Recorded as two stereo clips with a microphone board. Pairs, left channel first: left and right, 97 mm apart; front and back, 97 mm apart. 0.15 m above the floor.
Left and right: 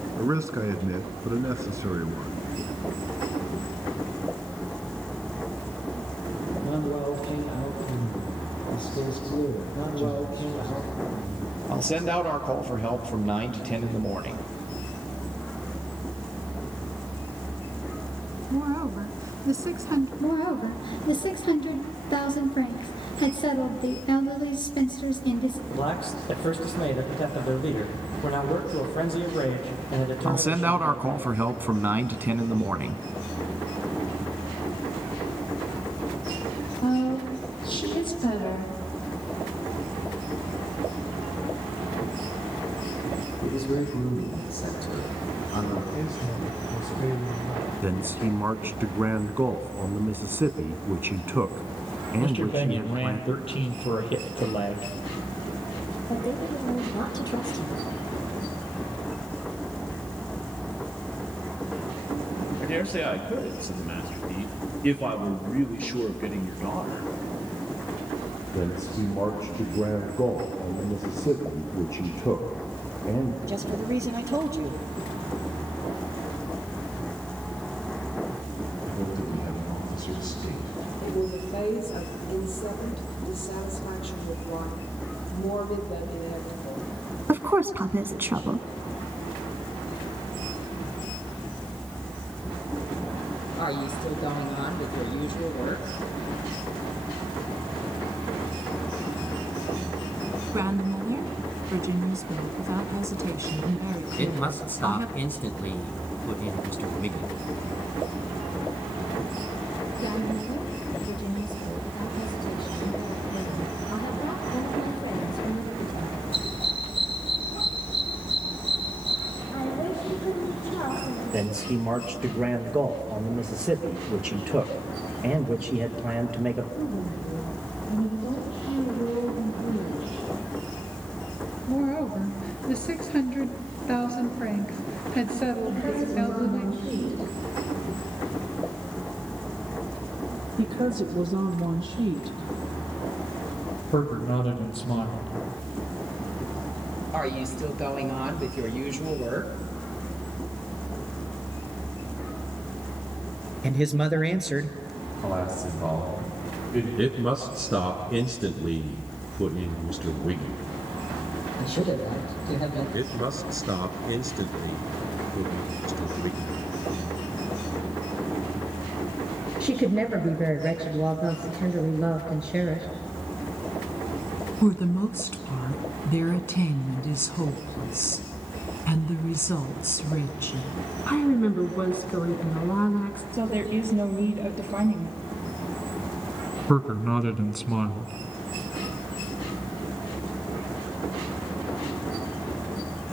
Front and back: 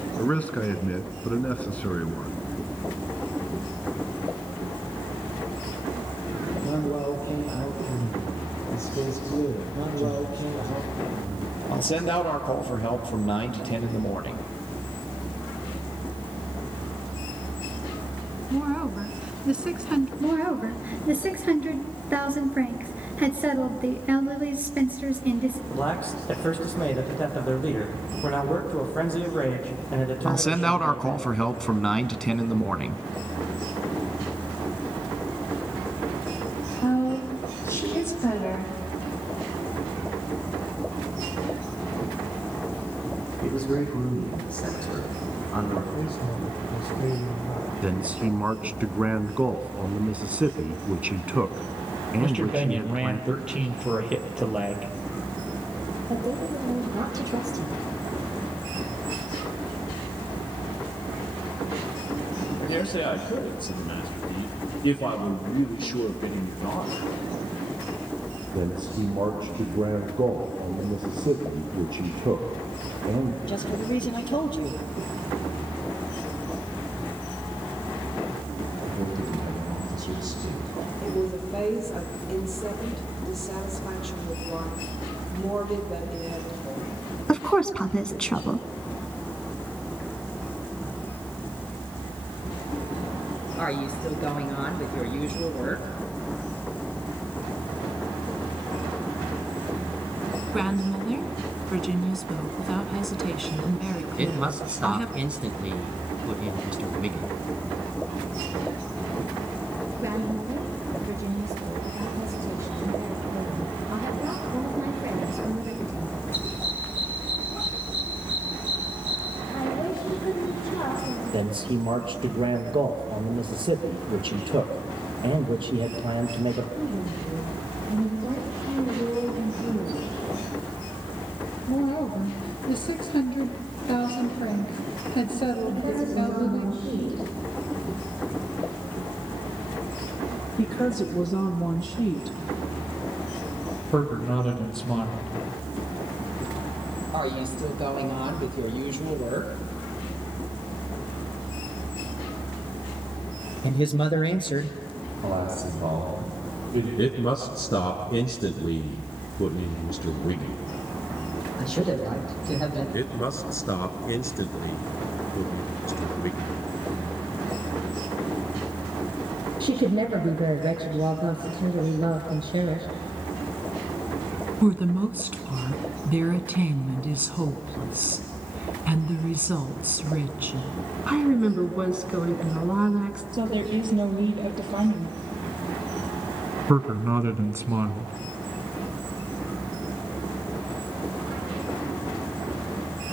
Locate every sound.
0.2 s a man speaking: 65° right, 1.5 m
6.6 s a man speaking: 60° left, 3.5 m
9.7 s a man speaking: 140° left, 5 m
11.7 s a man speaking: 10° left, 3.5 m
18.5 s a woman speaking: 110° right, 1.3 m
20.2 s a woman speaking: 110° left, 2.5 m
25.7 s a man speaking: 75° left, 6 m
30.2 s a man speaking: 75° right, 1.1 m
36.8 s a woman speaking: 60° left, 6.5 m
43.4 s a man speaking: 75° left, 8.5 m
45.9 s a man speaking: 30° left, 3 m
47.8 s a man speaking: 125° right, 1.1 m
52.2 s a man speaking: 100° left, 3.5 m
56.1 s a woman speaking: 130° left, 5 m
62.6 s a man speaking: 15° left, 3.5 m
68.5 s a man speaking: 145° left, 3 m
73.5 s a man speaking: 35° right, 4 m
78.8 s a man speaking: 135° left, 9.5 m
81.0 s a woman speaking: 85° left, 5.5 m
87.3 s a woman speaking: 70° right, 1.1 m
93.6 s a woman speaking: 75° left, 2.5 m
100.5 s a woman speaking: 90° right, 1.3 m
104.2 s a man speaking: 120° left, 1.5 m
110.0 s a woman speaking: 120° left, 3.5 m
116.3 s a dog barking: 65° left, 3.5 m
119.5 s a woman speaking: 45° left, 7.5 m
121.3 s a man speaking: 170° right, 3.5 m
126.8 s a woman speaking: 110° left, 4.5 m
131.7 s a woman speaking: 10° left, 3 m
135.7 s a woman speaking: 170° left, 10 m
140.6 s a woman speaking: 55° right, 3.5 m
143.9 s a man speaking: 80° left, 5.5 m
147.1 s a woman speaking: 175° right, 3.5 m
153.6 s a man speaking: 5° right, 2 m
155.2 s a man speaking: 170° left, 7 m
157.0 s a man speaking: 10° right, 2.5 m
161.6 s a man speaking: 80° left, 7 m
162.9 s a man speaking: 50° right, 1.9 m
169.6 s a woman speaking: 170° right, 3 m
174.6 s a woman speaking: 125° left, 1.3 m
181.1 s a woman speaking: 120° left, 1.6 m
183.3 s a woman speaking: 155° right, 3 m
186.7 s a man speaking: straight behind, 1.1 m